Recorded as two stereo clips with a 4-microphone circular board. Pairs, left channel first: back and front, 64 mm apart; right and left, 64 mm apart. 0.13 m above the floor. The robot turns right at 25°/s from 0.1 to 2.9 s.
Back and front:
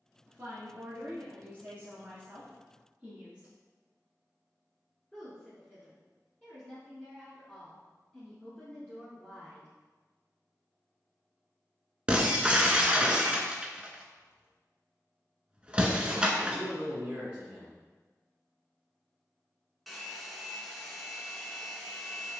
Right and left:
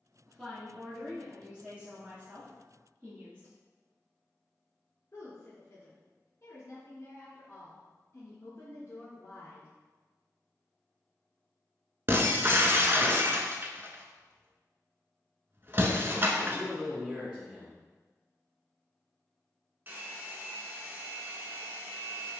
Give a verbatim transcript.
Fine ordering, if I do say so myself, he mused. Pooh, said the fiddler. There is nothing there after all. And he opened the door wide. Move a little nearer to him.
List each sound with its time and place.
0.3 s a woman speaking: 5° right, 1.2 m; by 3.5 s 60° left, 1.2 m
5.1 s a woman speaking: 110° right, 1.7 m
12.1 s breaking glass: 65° left, 0.5 m
16.4 s a man speaking: 40° left, 1.1 m
19.9 s a hair dryer: 90° left, 0.7 m